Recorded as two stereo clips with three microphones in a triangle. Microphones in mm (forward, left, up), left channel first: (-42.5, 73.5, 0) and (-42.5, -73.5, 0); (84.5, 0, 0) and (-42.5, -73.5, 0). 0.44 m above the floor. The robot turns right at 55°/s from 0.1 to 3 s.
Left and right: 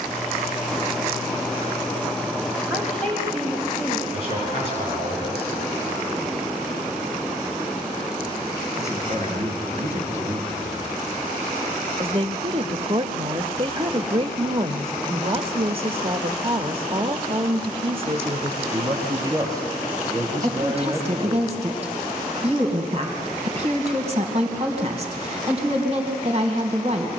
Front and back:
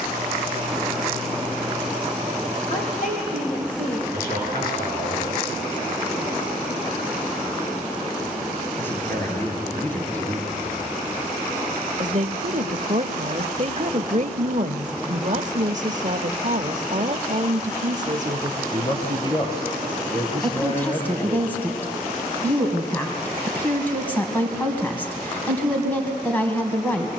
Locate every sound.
2.7 s a woman speaking: 10° right, 2.5 m; by 4.0 s 10° left, 2.5 m
4.1 s a man speaking: 40° left, 7 m
8.8 s a man speaking: 45° right, 9.5 m
12.0 s a woman speaking: 135° right, 1.1 m
18.7 s a man speaking: 30° right, 2.5 m
20.4 s a woman speaking: 50° right, 3 m